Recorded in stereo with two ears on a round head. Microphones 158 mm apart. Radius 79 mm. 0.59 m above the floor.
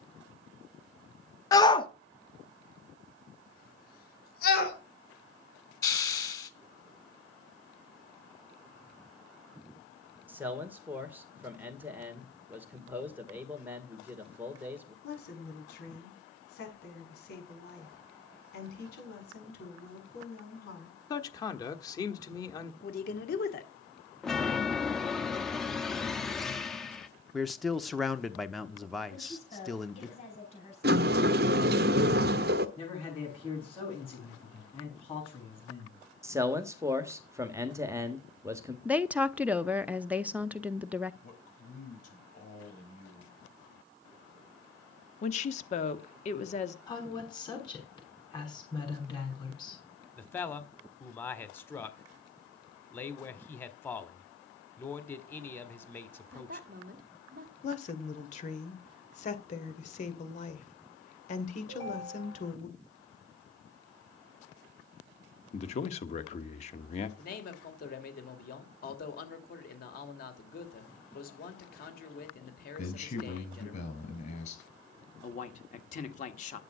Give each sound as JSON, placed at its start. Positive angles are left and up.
{"t": 1.5, "sound": "a shout", "side_deg": 20, "distance_m": 0.8}
{"t": 5.8, "sound": "a hiss", "side_deg": 20, "distance_m": 1.7}
{"t": 10.3, "sound": "a man speaking", "side_deg": -10, "distance_m": 2.0}
{"t": 15.0, "sound": "a woman speaking", "side_deg": 55, "distance_m": 7.0}
{"t": 21.1, "sound": "a man speaking", "side_deg": 20, "distance_m": 1.2}
{"t": 22.8, "sound": "a woman speaking", "side_deg": 55, "distance_m": 1.7}
{"t": 24.2, "sound": "a chime", "side_deg": 0, "distance_m": 0.9}
{"t": 27.3, "sound": "a man speaking", "side_deg": 0, "distance_m": 1.0}
{"t": 29.1, "sound": "a woman speaking", "side_deg": 35, "distance_m": 5.5}
{"t": 30.8, "sound": "a sliding door", "side_deg": -60, "distance_m": 1.0}
{"t": 32.8, "sound": "a man speaking", "side_deg": 30, "distance_m": 5.5}
{"t": 36.2, "sound": "a man speaking", "side_deg": -15, "distance_m": 1.3}
{"t": 38.9, "sound": "a woman speaking", "side_deg": -10, "distance_m": 0.6}
{"t": 41.2, "sound": "a man speaking", "side_deg": 45, "distance_m": 4.0}
{"t": 45.2, "sound": "a woman speaking", "side_deg": 40, "distance_m": 1.1}
{"t": 46.9, "sound": "a woman speaking", "side_deg": 25, "distance_m": 6.0}
{"t": 50.2, "sound": "a man speaking", "side_deg": 10, "distance_m": 1.4}
{"t": 56.3, "sound": "a woman speaking", "side_deg": -50, "distance_m": 2.0}
{"t": 57.6, "sound": "a woman speaking", "side_deg": 40, "distance_m": 2.0}
{"t": 61.7, "sound": "a ringtone", "side_deg": 85, "distance_m": 9.0}
{"t": 65.5, "sound": "a man speaking", "side_deg": 40, "distance_m": 1.3}
{"t": 67.2, "sound": "a man speaking", "side_deg": 55, "distance_m": 2.5}
{"t": 72.8, "sound": "a man speaking", "side_deg": 45, "distance_m": 5.5}
{"t": 75.2, "sound": "a man speaking", "side_deg": 45, "distance_m": 1.8}